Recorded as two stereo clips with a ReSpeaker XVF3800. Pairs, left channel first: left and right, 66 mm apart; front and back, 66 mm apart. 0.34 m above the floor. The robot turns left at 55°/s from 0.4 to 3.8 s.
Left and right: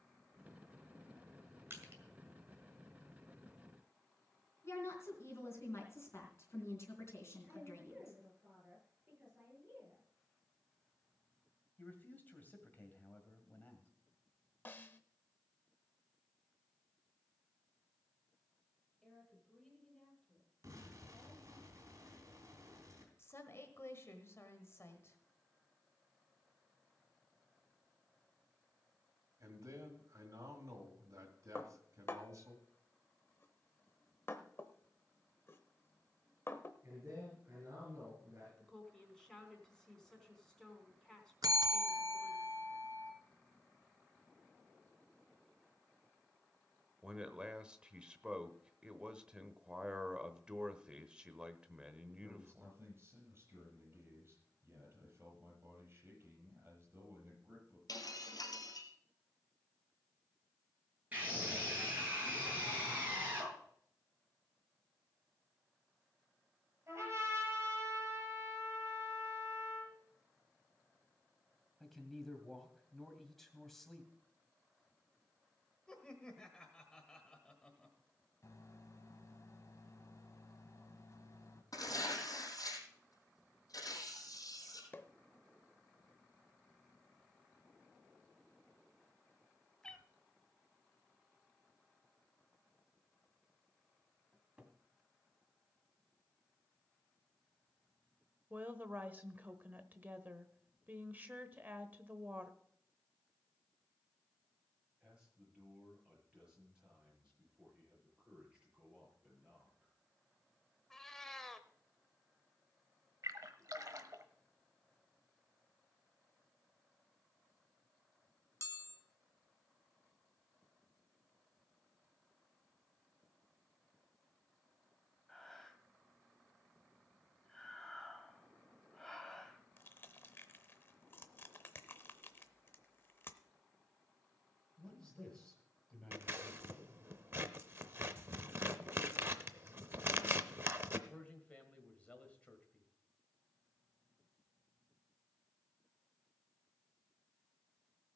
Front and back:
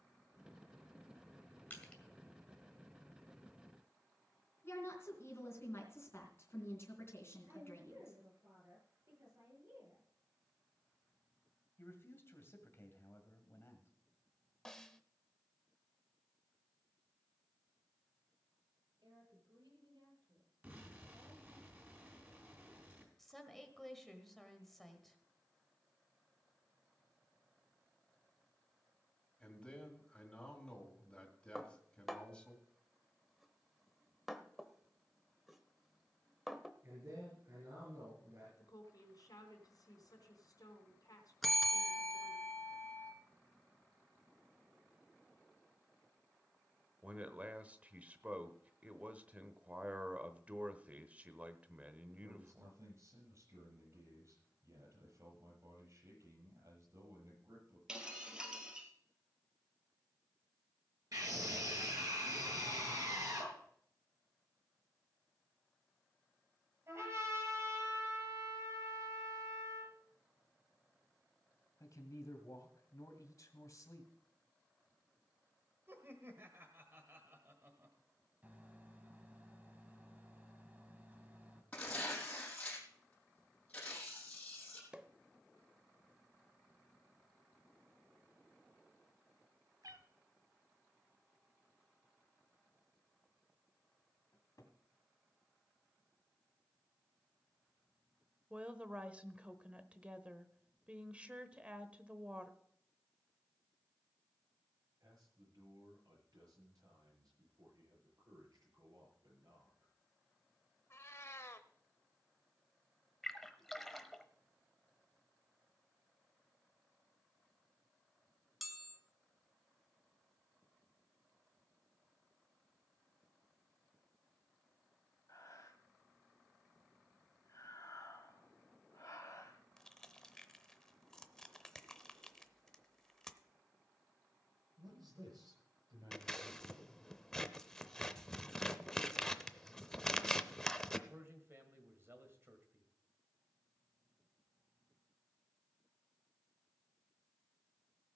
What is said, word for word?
We are not so evil as we might suspect from the interpretation of dreams. Little father, because I am here. He refused to reciprocate, however, when asked. Erica breathing after us. Some eight glaciers are in sight. And then I now know that death can also... And then I now know that... Colchian shouted to see such a stone cast from the king of Dorne. When at last he spoke, it was to inquire of Dorothy if she liked men in uniform. There was nothing sinister in the gaze, yet I felt my body shaking as though in a grip of... I can neither walk, nor eat, nor sleep. Boil the rice and coconut together, being sure to add to the water. Ask the door a dozen times before he had the courage to go up and knock. What is this? Demanded the Pershing family were zealous church people.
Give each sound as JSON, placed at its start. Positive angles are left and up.
{"t": 1.7, "sound": "crushing", "azimuth_deg": -55, "distance_m": 2.0}
{"t": 4.6, "sound": "a woman speaking", "azimuth_deg": 50, "distance_m": 3.5}
{"t": 7.5, "sound": "a woman speaking", "azimuth_deg": -155, "distance_m": 5.5}
{"t": 11.8, "sound": "a man speaking", "azimuth_deg": 40, "distance_m": 2.5}
{"t": 14.7, "sound": "a snare drum", "azimuth_deg": 75, "distance_m": 0.7}
{"t": 19.0, "sound": "a woman speaking", "azimuth_deg": 180, "distance_m": 6.5}
{"t": 20.6, "sound": "an explosion", "azimuth_deg": -120, "distance_m": 3.5}
{"t": 23.2, "sound": "a woman speaking", "azimuth_deg": 85, "distance_m": 1.6}
{"t": 29.4, "sound": "a man speaking", "azimuth_deg": -75, "distance_m": 2.0}
{"t": 31.6, "sound": "dishes clattering", "azimuth_deg": 95, "distance_m": 0.9}
{"t": 36.8, "sound": "a man speaking", "azimuth_deg": -135, "distance_m": 6.0}
{"t": 38.6, "sound": "a woman speaking", "azimuth_deg": 10, "distance_m": 4.0}
{"t": 41.4, "sound": "a bell", "azimuth_deg": -90, "distance_m": 1.4}
{"t": 47.0, "sound": "a man speaking", "azimuth_deg": -145, "distance_m": 0.9}
{"t": 52.2, "sound": "a man speaking", "azimuth_deg": -140, "distance_m": 8.0}
{"t": 57.9, "sound": "breaking glass", "azimuth_deg": 100, "distance_m": 2.0}
{"t": 61.1, "sound": "a scream", "azimuth_deg": -155, "distance_m": 6.5}
{"t": 66.9, "sound": "a trumpet", "azimuth_deg": -135, "distance_m": 6.5}
{"t": 71.8, "sound": "a man speaking", "azimuth_deg": 5, "distance_m": 2.5}
{"t": 75.9, "sound": "laughter", "azimuth_deg": 160, "distance_m": 1.3}
{"t": 78.4, "sound": "a microwave", "azimuth_deg": 120, "distance_m": 1.6}
{"t": 81.7, "sound": "tearing paper", "azimuth_deg": 70, "distance_m": 4.0}
{"t": 84.9, "sound": "a pop", "azimuth_deg": 115, "distance_m": 0.5}
{"t": 89.8, "sound": "a cat meowing", "azimuth_deg": 170, "distance_m": 0.7}
{"t": 94.3, "sound": "a cupboard door", "azimuth_deg": -15, "distance_m": 1.9}
{"t": 98.5, "sound": "a woman speaking", "azimuth_deg": -125, "distance_m": 1.0}
{"t": 105.0, "sound": "a man speaking", "azimuth_deg": -165, "distance_m": 8.0}
{"t": 110.9, "sound": "a cat meowing", "azimuth_deg": 15, "distance_m": 0.8}
{"t": 113.2, "sound": "a splash", "azimuth_deg": -85, "distance_m": 0.9}
{"t": 118.6, "sound": "a chime", "azimuth_deg": 95, "distance_m": 1.9}
{"t": 125.3, "sound": "breathing", "azimuth_deg": 10, "distance_m": 1.2}
{"t": 129.8, "sound": "crushing", "azimuth_deg": 75, "distance_m": 0.7}
{"t": 134.8, "sound": "a man speaking", "azimuth_deg": 170, "distance_m": 6.0}
{"t": 136.1, "sound": "scissors", "azimuth_deg": -75, "distance_m": 0.6}
{"t": 141.1, "sound": "a man speaking", "azimuth_deg": 150, "distance_m": 1.8}